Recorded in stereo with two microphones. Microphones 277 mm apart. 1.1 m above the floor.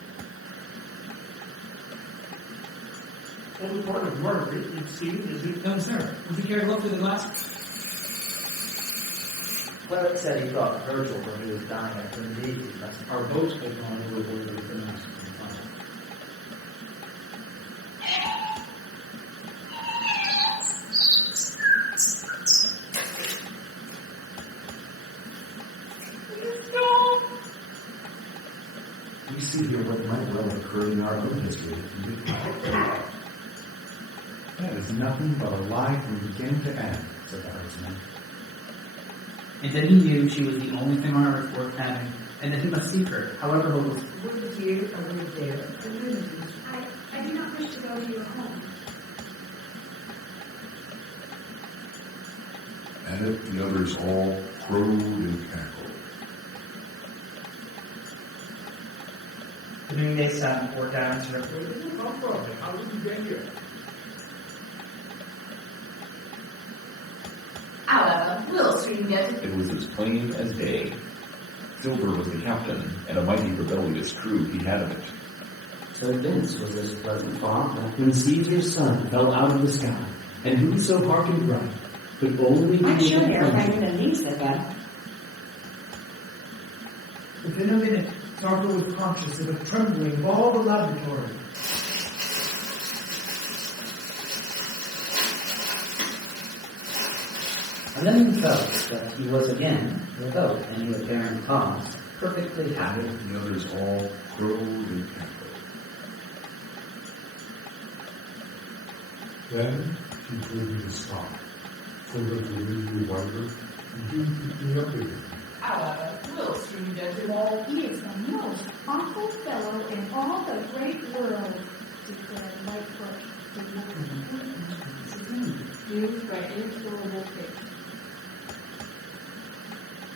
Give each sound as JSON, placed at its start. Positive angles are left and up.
{"t": 3.6, "sound": "a man speaking", "side_deg": -15, "distance_m": 1.2}
{"t": 5.6, "sound": "a man speaking", "side_deg": -55, "distance_m": 0.7}
{"t": 7.3, "sound": "a dropped coin", "side_deg": -30, "distance_m": 0.6}
{"t": 9.9, "sound": "a man speaking", "side_deg": 5, "distance_m": 0.7}
{"t": 13.1, "sound": "a man speaking", "side_deg": -55, "distance_m": 1.2}
{"t": 18.0, "sound": "a squeak", "side_deg": -55, "distance_m": 1.3}
{"t": 20.2, "sound": "a bird", "side_deg": -55, "distance_m": 0.7}
{"t": 22.9, "sound": "chewing", "side_deg": 25, "distance_m": 1.0}
{"t": 26.3, "sound": "crying", "side_deg": -10, "distance_m": 0.5}
{"t": 29.3, "sound": "a man speaking", "side_deg": -70, "distance_m": 0.8}
{"t": 32.2, "sound": "a cough", "side_deg": 50, "distance_m": 0.7}
{"t": 34.6, "sound": "a man speaking", "side_deg": 20, "distance_m": 0.8}
{"t": 39.6, "sound": "a man speaking", "side_deg": -10, "distance_m": 1.3}
{"t": 44.1, "sound": "a woman speaking", "side_deg": -5, "distance_m": 1.1}
{"t": 46.6, "sound": "a woman speaking", "side_deg": -40, "distance_m": 0.7}
{"t": 53.0, "sound": "a man speaking", "side_deg": -50, "distance_m": 0.8}
{"t": 59.9, "sound": "a man speaking", "side_deg": -25, "distance_m": 1.4}
{"t": 61.5, "sound": "a man speaking", "side_deg": 55, "distance_m": 0.6}
{"t": 67.9, "sound": "a woman speaking", "side_deg": -55, "distance_m": 1.0}
{"t": 69.4, "sound": "a man speaking", "side_deg": -25, "distance_m": 0.9}
{"t": 75.9, "sound": "a man speaking", "side_deg": -40, "distance_m": 0.9}
{"t": 78.0, "sound": "a man speaking", "side_deg": 25, "distance_m": 0.6}
{"t": 82.8, "sound": "a woman speaking", "side_deg": -20, "distance_m": 0.6}
{"t": 87.4, "sound": "a man speaking", "side_deg": -35, "distance_m": 0.9}
{"t": 91.5, "sound": "crumpling", "side_deg": -30, "distance_m": 1.1}
{"t": 98.0, "sound": "a man speaking", "side_deg": -50, "distance_m": 0.7}
{"t": 102.8, "sound": "a man speaking", "side_deg": -40, "distance_m": 0.7}
{"t": 109.5, "sound": "a man speaking", "side_deg": 20, "distance_m": 1.0}
{"t": 115.6, "sound": "a woman speaking", "side_deg": -5, "distance_m": 1.1}
{"t": 117.7, "sound": "a woman speaking", "side_deg": 15, "distance_m": 0.5}
{"t": 123.9, "sound": "a woman speaking", "side_deg": -75, "distance_m": 1.1}
{"t": 125.9, "sound": "a woman speaking", "side_deg": 45, "distance_m": 0.8}